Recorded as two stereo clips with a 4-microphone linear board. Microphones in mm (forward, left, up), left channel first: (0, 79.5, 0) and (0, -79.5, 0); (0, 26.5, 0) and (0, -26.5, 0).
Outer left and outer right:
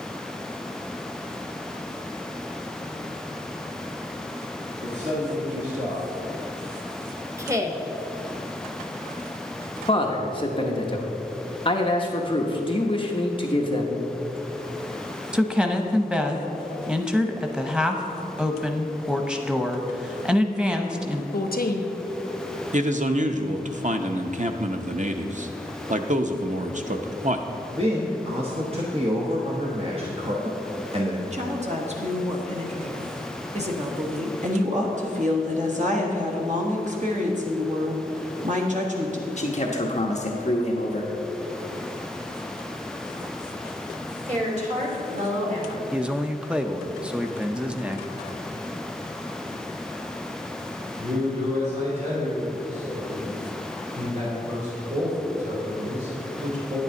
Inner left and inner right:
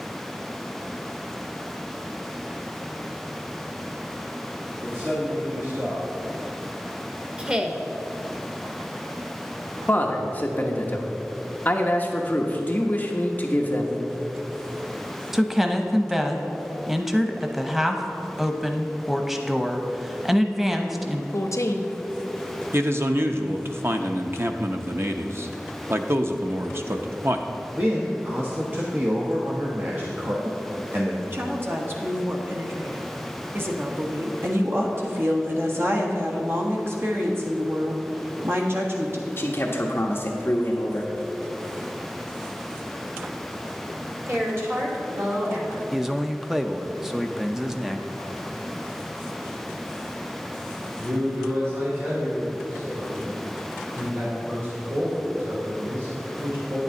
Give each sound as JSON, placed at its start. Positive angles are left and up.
{"t": 4.8, "sound": "a man speaking", "side_deg": -50, "distance_m": 2.0}
{"t": 7.4, "sound": "a woman speaking", "side_deg": -20, "distance_m": 0.9}
{"t": 9.9, "sound": "a man speaking", "side_deg": 35, "distance_m": 1.1}
{"t": 15.3, "sound": "a woman speaking", "side_deg": -5, "distance_m": 0.8}
{"t": 21.3, "sound": "a woman speaking", "side_deg": 70, "distance_m": 0.9}
{"t": 22.7, "sound": "a man speaking", "side_deg": -50, "distance_m": 0.7}
{"t": 27.7, "sound": "a man speaking", "side_deg": -35, "distance_m": 1.1}
{"t": 31.3, "sound": "a woman speaking", "side_deg": -45, "distance_m": 1.2}
{"t": 34.4, "sound": "a woman speaking", "side_deg": -50, "distance_m": 1.5}
{"t": 39.4, "sound": "a man speaking", "side_deg": 45, "distance_m": 1.1}
{"t": 44.3, "sound": "a woman speaking", "side_deg": -45, "distance_m": 2.5}
{"t": 45.9, "sound": "a man speaking", "side_deg": -5, "distance_m": 0.5}
{"t": 51.0, "sound": "a man speaking", "side_deg": -45, "distance_m": 2.5}